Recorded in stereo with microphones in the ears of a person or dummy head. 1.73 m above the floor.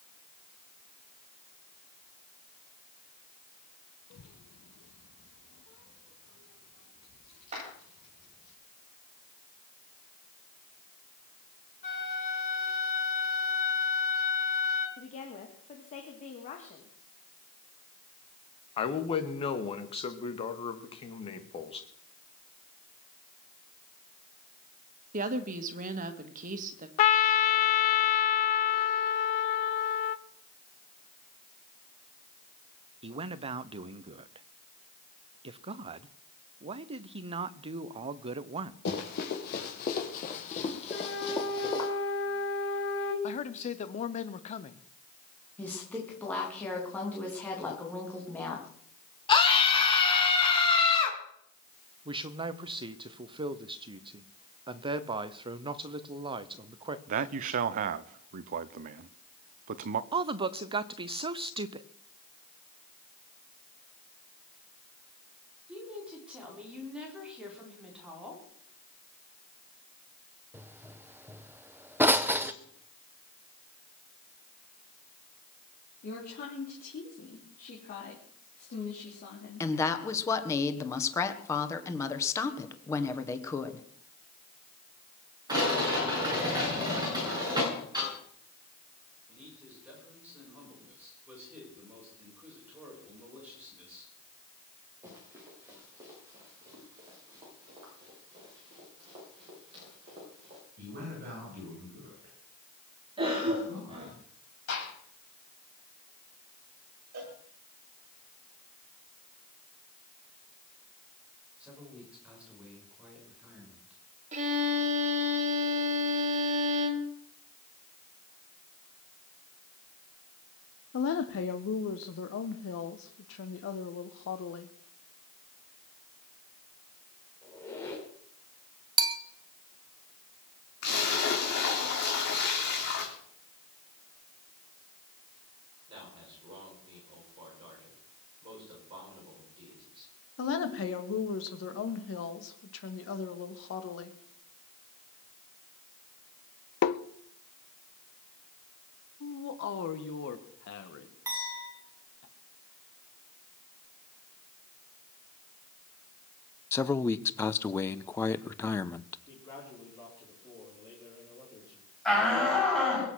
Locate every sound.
4.1 s a child speaking: 45° left (ahead or behind), 1.0 m; by 8.5 s 85° left, 5.5 m
7.5 s a clap: 35° right (ahead or behind), 9.5 m
11.8 s a flute: 40° left (ahead or behind), 4.5 m
15.0 s a woman speaking: 45° left (ahead or behind), 2 m
18.8 s a man speaking: 35° left (ahead or behind), 2 m
25.1 s a woman speaking: 45° right (ahead or behind), 1.5 m
27.0 s a trumpet: 45° left (ahead or behind), 1.0 m
33.0 s a man speaking: 30° right (ahead or behind), 0.7 m
38.9 s running footsteps: 65° left (ahead or behind), 3.5 m; by 41.9 s 20° left (ahead or behind), 5 m
40.9 s a flute: 85° left, 3.5 m
43.2 s a man speaking: 40° left (ahead or behind), 1.1 m
45.6 s a woman speaking: 10° left (ahead or behind), 3.5 m
49.3 s a scream: 30° left (ahead or behind), 3 m
52.0 s a man speaking: 25° right (ahead or behind), 0.9 m
57.1 s a man speaking: 40° right (ahead or behind), 0.6 m
60.1 s a woman speaking: 25° right (ahead or behind), 0.7 m
65.7 s a woman speaking: centre (ahead or behind), 4.5 m
70.5 s a pop: 10° right (ahead or behind), 0.8 m
76.0 s a woman speaking: 50° left (ahead or behind), 3.5 m
79.6 s a woman speaking: 15° left (ahead or behind), 1.5 m
85.5 s a rattle: 20° right (ahead or behind), 7.5 m
89.3 s a man speaking: 5° right (ahead or behind), 8.5 m
95.0 s running footsteps: 15° right (ahead or behind), 7 m; by 100.6 s 30° right (ahead or behind), 10 m
100.8 s a man speaking: 50° right (ahead or behind), 9.5 m
103.2 s a cough: 25° right (ahead or behind), 2.5 m
104.7 s a gunshot: 75° left (ahead or behind), 6.5 m
107.1 s a cowbell: 55° right (ahead or behind), 3 m
111.6 s a man speaking: 5° right (ahead or behind), 6.5 m
114.3 s a violin: 40° right (ahead or behind), 1.8 m
120.9 s a woman speaking: 80° left, 1.2 m
127.4 s a squeak: 20° left (ahead or behind), 4.5 m
129.0 s a bell: 25° right (ahead or behind), 0.6 m
130.8 s a splash: 65° left (ahead or behind), 4 m
135.9 s a man speaking: 25° right (ahead or behind), 7.5 m
140.4 s a woman speaking: 85° left, 2.5 m
146.8 s tapping: 55° left (ahead or behind), 0.7 m
149.2 s a man speaking: 70° left (ahead or behind), 1.5 m
151.3 s a clink: 15° right (ahead or behind), 4.5 m
156.7 s a man speaking: 15° left (ahead or behind), 0.9 m
159.3 s a man speaking: 20° left (ahead or behind), 5 m
162.1 s a shout: 5° left (ahead or behind), 8 m